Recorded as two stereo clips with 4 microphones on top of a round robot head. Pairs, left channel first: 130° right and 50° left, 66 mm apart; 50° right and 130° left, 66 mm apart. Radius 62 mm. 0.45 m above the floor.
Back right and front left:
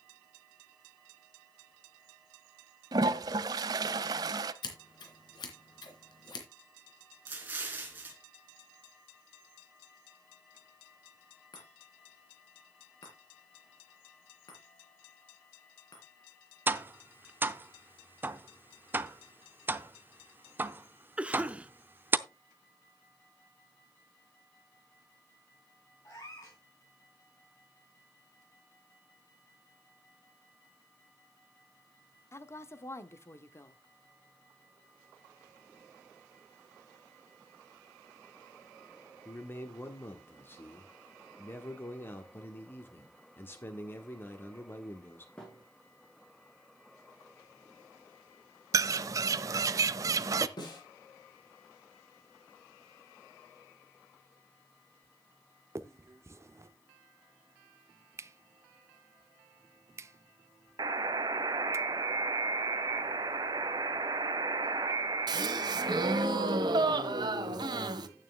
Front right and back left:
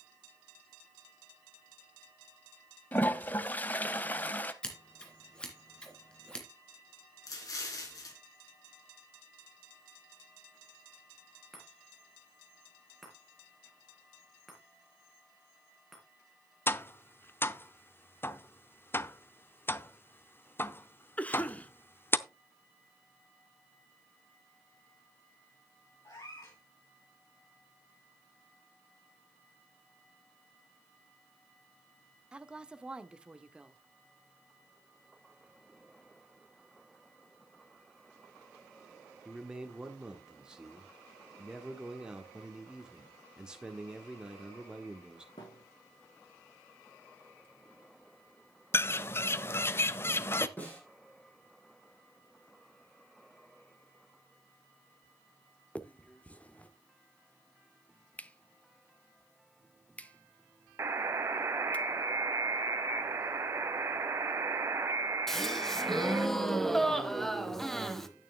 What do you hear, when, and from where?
2.9 s a toilet flushing: 15° left, 0.6 m
4.6 s scissors: 125° right, 3 m
7.3 s an explosion: 15° right, 2.5 m
11.5 s a chime: 140° right, 4.5 m
16.7 s tapping: straight ahead, 0.7 m
21.2 s a cough: straight ahead, 1.0 m
26.1 s a cat meowing: 85° right, 6 m
32.3 s a woman speaking: 160° right, 1.0 m
39.2 s a man speaking: 160° right, 1.3 m
45.4 s a thud: 55° right, 3 m
48.7 s a bird: 10° left, 0.5 m
50.6 s a snare drum: 115° right, 6 m
55.8 s a finger snap: 15° left, 0.8 m
60.8 s a buzzer: 80° left, 1.4 m
65.3 s a gasp: 35° left, 1.2 m